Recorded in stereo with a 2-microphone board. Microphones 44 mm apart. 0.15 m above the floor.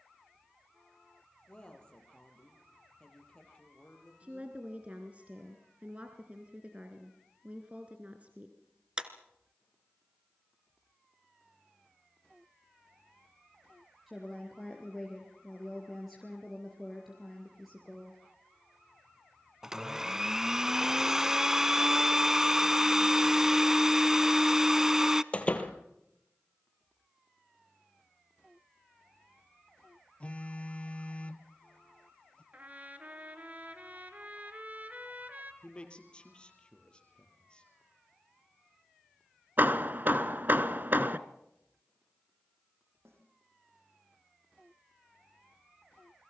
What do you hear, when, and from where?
1.5 s a woman speaking: 20° left (ahead or behind), 5.5 m
4.2 s a woman speaking: 35° right (ahead or behind), 2 m
9.0 s a clap: 20° right (ahead or behind), 1.9 m
14.1 s a woman speaking: centre (ahead or behind), 3.5 m
19.6 s a blender: 10° right (ahead or behind), 0.6 m
25.3 s a door slam: 30° left (ahead or behind), 2.5 m
30.2 s a phone buzzing: 30° left (ahead or behind), 1.3 m
32.5 s a trumpet: 40° right (ahead or behind), 2.5 m
35.6 s a man speaking: 25° left (ahead or behind), 4 m
39.6 s hammering: 45° right (ahead or behind), 1.1 m
43.0 s a snare drum: 80° right, 7 m